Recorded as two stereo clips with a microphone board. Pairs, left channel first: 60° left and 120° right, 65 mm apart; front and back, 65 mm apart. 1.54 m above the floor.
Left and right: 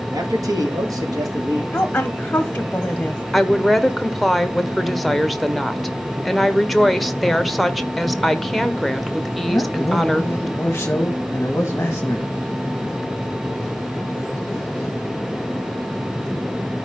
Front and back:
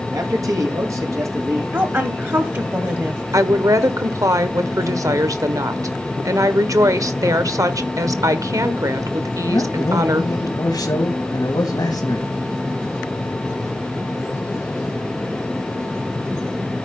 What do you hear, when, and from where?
0.1 s a man speaking: 150° right, 1.9 m; by 1.6 s 135° right, 2.5 m
1.7 s a woman speaking: 135° left, 1.1 m
3.3 s a woman speaking: 150° left, 1.0 m
9.5 s a man speaking: 5° right, 1.7 m